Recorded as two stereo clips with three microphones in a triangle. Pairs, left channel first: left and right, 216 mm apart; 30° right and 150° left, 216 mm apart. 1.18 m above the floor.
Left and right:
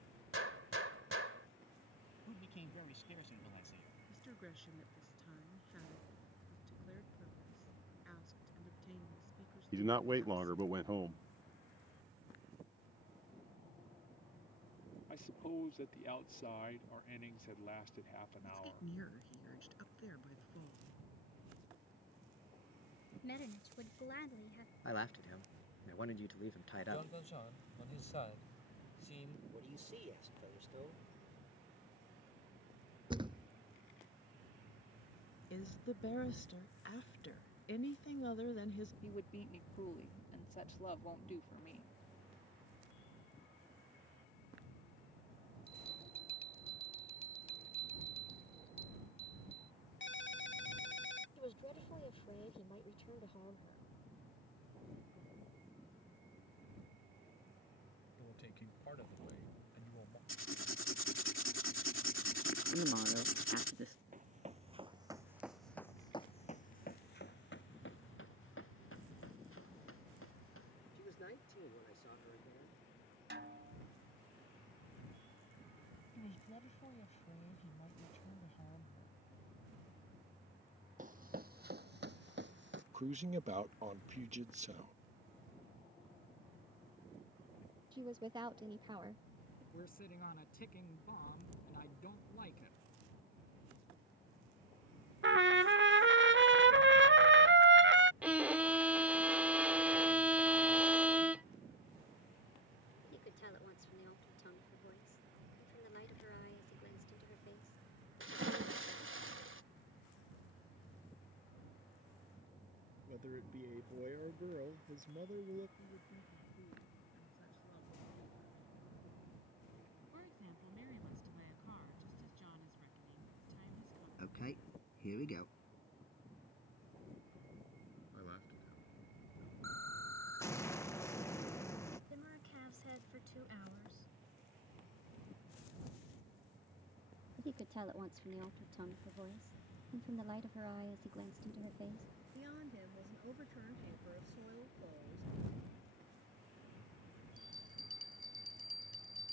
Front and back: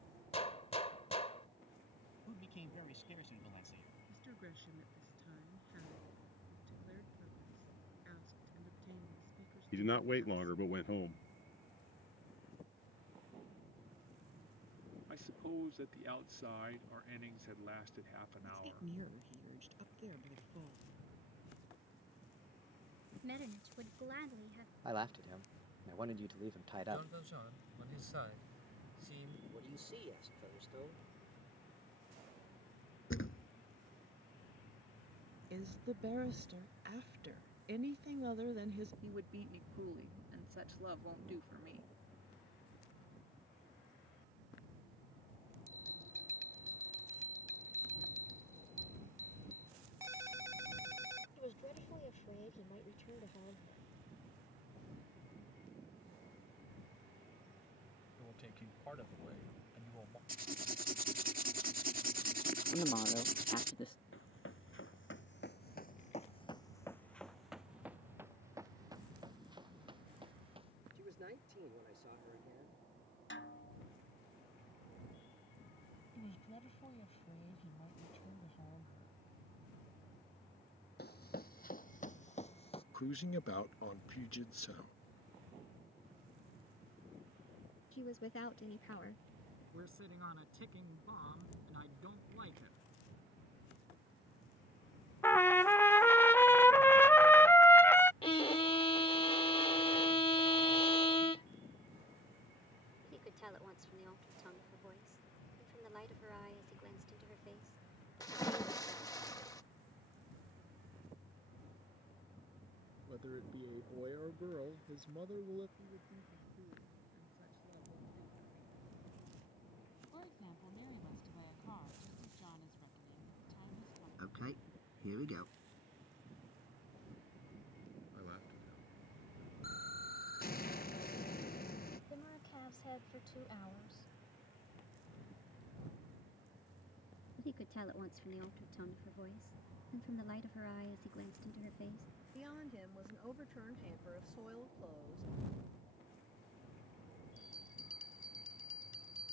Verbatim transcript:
Food became very scarce in Valencia. Mister Gresham at this time had, with declared purpose, asked and obtained the Speaker's... He did not wait longer, but went home. I suppose at the outside, our innings had lasted half an hour. Let's get nearer, he urged, up there by the fall. Metternich would gladly have... I laughed at him. I wanted you to leave him tied up. Jean Valjean, on his side, seemed... What do you see? asked Featherstone. Is the barrister after anything other than his... He would beat me cruelly, and such love won't do for me. He was dreadfully afraid he might return to home. It will take you part of the way, and you will walk. And the motto, after this... She was nineteen when I saw her again. He was dreadfully afraid he might return to home. Cruising about on Puget Sound. She was without any power. We're sitting on a ticking bomb, and I don't like it. He could tell at once from the altered tone of her voice, and from the light of her eye as he glanced into her face. Whether it be a boy or a girl, his mother will... He would beat me cruelly, and such love won't do for me. For example, Mary wants to buy a car, just as John is reckoning that the time has come. Okay, here we go. I laughed at him. Simmer a calf's head for two hours. He could tell at once from the altered tone of her voice, and from the light of her eye as he glanced into her face. Beyond him was an overturned hamper of soiled clothes.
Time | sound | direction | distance
0.3 | a gunshot | 90° right | ?
2.3 | a man speaking | 30° left | ?
4.1 | a woman speaking | straight behind | ?
9.7 | a man speaking | 20° right | ?
15.1 | a man speaking | 140° left | ?
18.5 | a woman speaking | 90° left | ?
23.2 | a woman speaking | 120° left | ?
24.8 | a man speaking | 85° left | ?
26.9 | a man speaking | 150° left | ?
29.5 | a man speaking | 145° right | ?
33.1 | a thud | 25° right | ?
35.5 | a woman speaking | 115° left | ?
39.0 | a woman speaking | 145° left | ?
45.7 | a bell | 145° left | ?
50.0 | a ringtone | 75° left | ?
51.4 | a woman speaking | 25° left | ?
58.2 | a man speaking | 55° left | ?
60.3 | writing | 100° left | ?
62.7 | a man speaking | 95° right | ?
64.1 | running footsteps | 40° right | ?
71.0 | a man speaking | 115° left | ?
73.3 | a snare drum | 55° right | ?
76.2 | a woman speaking | 30° left | ?
81.0 | running footsteps | 50° right | ?
82.9 | a man speaking | 30° right | ?
87.9 | a woman speaking | 20° right | ?
89.7 | a man speaking | 135° left | ?
95.2 | a trumpet | 110° right | ?
98.2 | a violin | 15° right | ?
103.0 | a woman speaking | 60° left | ?
108.2 | a splash | 105° right | ?
113.1 | a man speaking | 140° right | ?
115.8 | a woman speaking | 105° left | ?
120.1 | a woman speaking | 100° right | ?
124.2 | a man speaking | 135° left | ?
128.1 | a man speaking | 120° left | ?
129.6 | an explosion | 10° left | ?
132.1 | a woman speaking | 100° right | ?
137.4 | a woman speaking | 25° right | ?
142.3 | a woman speaking | 125° right | ?
147.4 | a bell | 45° right | ?